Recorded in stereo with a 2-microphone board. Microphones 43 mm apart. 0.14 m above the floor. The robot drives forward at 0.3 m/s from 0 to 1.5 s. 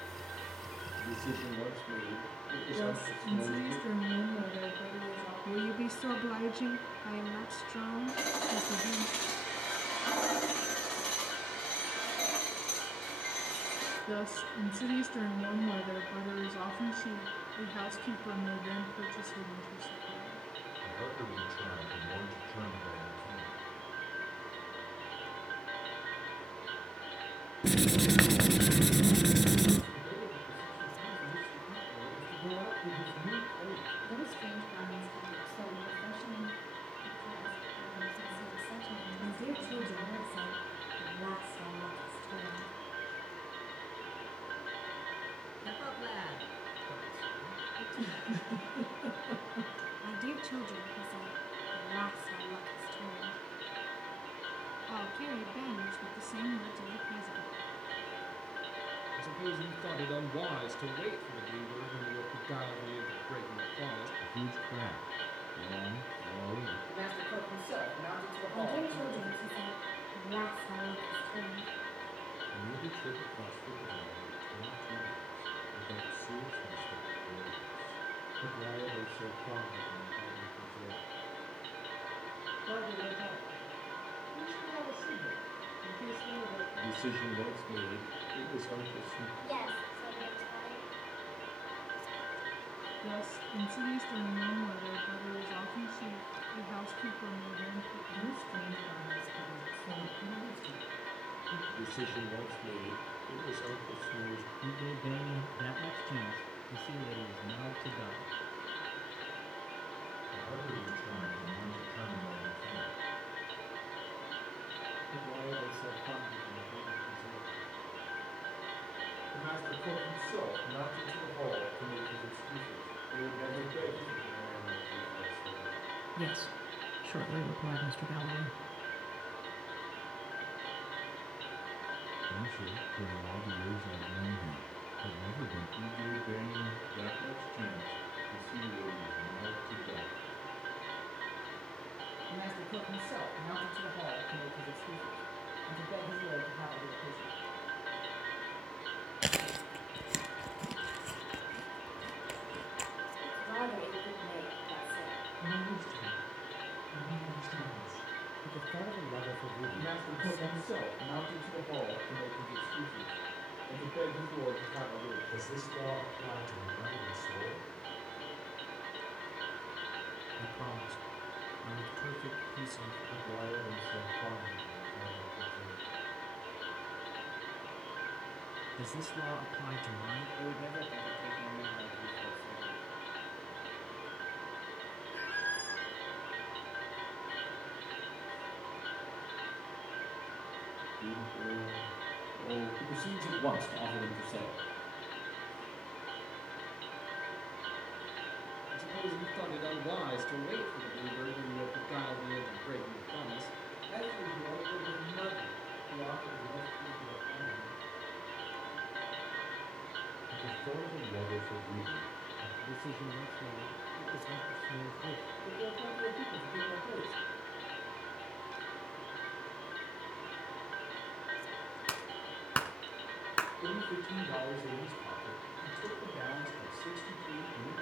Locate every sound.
1.0 s a man speaking: 10° left (ahead or behind), 5 m
2.8 s a woman speaking: 55° right (ahead or behind), 2.5 m
5.5 s a woman speaking: 15° left (ahead or behind), 1.1 m
8.1 s hammering: 10° left (ahead or behind), 7.5 m
14.1 s a woman speaking: 20° left (ahead or behind), 1.4 m
20.8 s a man speaking: 10° left (ahead or behind), 6 m
27.6 s writing: centre (ahead or behind), 0.7 m
29.9 s a man speaking: 40° right (ahead or behind), 4 m
34.0 s a woman speaking: centre (ahead or behind), 5.5 m
39.2 s a woman speaking: 65° right (ahead or behind), 4 m
45.6 s a man speaking: 30° right (ahead or behind), 1.9 m
47.8 s a giggle: 15° right (ahead or behind), 6 m
50.0 s a woman speaking: 20° right (ahead or behind), 1.2 m
54.9 s a woman speaking: 15° right (ahead or behind), 1.1 m
59.2 s a man speaking: 5° left (ahead or behind), 1.8 m
64.2 s a man speaking: 15° right (ahead or behind), 1.1 m
66.9 s a man speaking: 35° right (ahead or behind), 6.5 m
68.5 s a woman speaking: 35° left (ahead or behind), 8 m
72.5 s a man speaking: 55° left (ahead or behind), 2.5 m
78.4 s a man speaking: 50° right (ahead or behind), 2.5 m
82.7 s a woman speaking: 30° right (ahead or behind), 3.5 m
86.8 s a man speaking: 25° right (ahead or behind), 3 m
89.4 s a woman speaking: 5° left (ahead or behind), 9 m
93.0 s a woman speaking: 25° left (ahead or behind), 1.1 m
98.1 s a woman speaking: 55° left (ahead or behind), 4 m
100.2 s a woman speaking: 40° right (ahead or behind), 3.5 m
101.7 s a man speaking: 15° right (ahead or behind), 3 m
104.6 s a man speaking: 25° left (ahead or behind), 1.2 m
110.3 s a man speaking: 35° right (ahead or behind), 8 m
115.1 s a man speaking: 30° right (ahead or behind), 3 m
119.3 s a man speaking: 50° right (ahead or behind), 6.5 m
123.1 s a man speaking: 5° left (ahead or behind), 6.5 m
126.2 s a woman speaking: 30° right (ahead or behind), 1.2 m
132.3 s a man speaking: 5° left (ahead or behind), 7 m
135.8 s a man speaking: 50° right (ahead or behind), 2.5 m
142.3 s a man speaking: 70° right (ahead or behind), 3.5 m
149.2 s chewing: 15° right (ahead or behind), 0.6 m
153.2 s a woman speaking: 40° left (ahead or behind), 4.5 m
155.4 s a woman speaking: 5° right (ahead or behind), 7.5 m
158.4 s a man speaking: 55° left (ahead or behind), 2 m
159.8 s a man speaking: 10° right (ahead or behind), 4 m
165.3 s a man speaking: centre (ahead or behind), 8 m
170.4 s a man speaking: 5° left (ahead or behind), 1.7 m
173.1 s a man speaking: 40° left (ahead or behind), 4 m
178.8 s a man speaking: 15° right (ahead or behind), 1.1 m
180.4 s a man speaking: 55° left (ahead or behind), 3.5 m
185.1 s a squeak: 55° left (ahead or behind), 0.8 m
191.0 s a man speaking: 20° left (ahead or behind), 4.5 m
192.8 s a man speaking: 25° left (ahead or behind), 4 m
198.7 s a man speaking: 15° left (ahead or behind), 2.5 m
203.9 s a man speaking: 5° left (ahead or behind), 7 m
210.3 s a man speaking: 60° right (ahead or behind), 5 m
212.6 s a man speaking: 25° right (ahead or behind), 1.3 m
215.4 s a man speaking: 5° left (ahead or behind), 4 m
221.9 s a clap: 30° left (ahead or behind), 1.2 m
223.6 s a man speaking: 20° right (ahead or behind), 5.5 m